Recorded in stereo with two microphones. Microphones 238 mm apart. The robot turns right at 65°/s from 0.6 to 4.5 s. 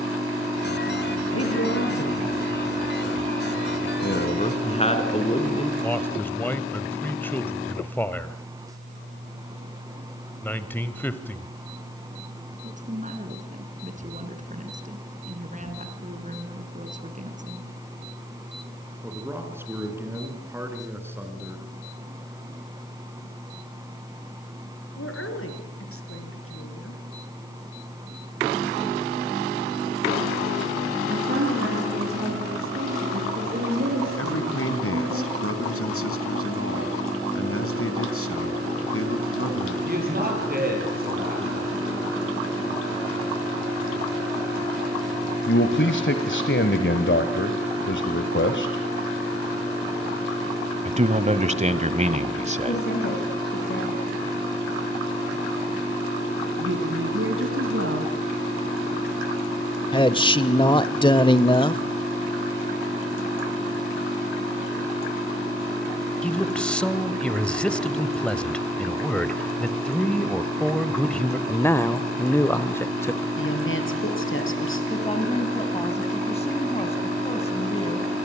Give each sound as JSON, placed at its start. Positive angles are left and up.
{"t": 1.3, "sound": "a man speaking", "azimuth_deg": 80, "distance_m": 6.0}
{"t": 4.0, "sound": "a man speaking", "azimuth_deg": 120, "distance_m": 3.5}
{"t": 5.8, "sound": "a man speaking", "side_deg": 10, "distance_m": 1.4}
{"t": 12.6, "sound": "a woman speaking", "side_deg": -30, "distance_m": 3.5}
{"t": 19.0, "sound": "a man speaking", "side_deg": -10, "distance_m": 5.0}
{"t": 25.0, "sound": "a woman speaking", "side_deg": 65, "distance_m": 4.5}
{"t": 31.1, "sound": "a woman speaking", "side_deg": -50, "distance_m": 8.5}
{"t": 34.2, "sound": "a man speaking", "side_deg": 65, "distance_m": 3.0}
{"t": 39.9, "sound": "a man speaking", "side_deg": -40, "distance_m": 10.0}
{"t": 45.5, "sound": "a man speaking", "side_deg": 55, "distance_m": 1.5}
{"t": 50.9, "sound": "a man speaking", "side_deg": -30, "distance_m": 1.6}
{"t": 52.7, "sound": "a woman speaking", "side_deg": 45, "distance_m": 5.5}
{"t": 56.6, "sound": "a woman speaking", "side_deg": -65, "distance_m": 2.5}
{"t": 59.9, "sound": "a man speaking", "side_deg": 20, "distance_m": 1.0}
{"t": 66.2, "sound": "a man speaking", "side_deg": 5, "distance_m": 1.6}
{"t": 71.5, "sound": "a man speaking", "side_deg": 10, "distance_m": 0.9}
{"t": 73.4, "sound": "a woman speaking", "side_deg": 60, "distance_m": 6.5}
{"t": 74.9, "sound": "a woman speaking", "side_deg": 25, "distance_m": 2.5}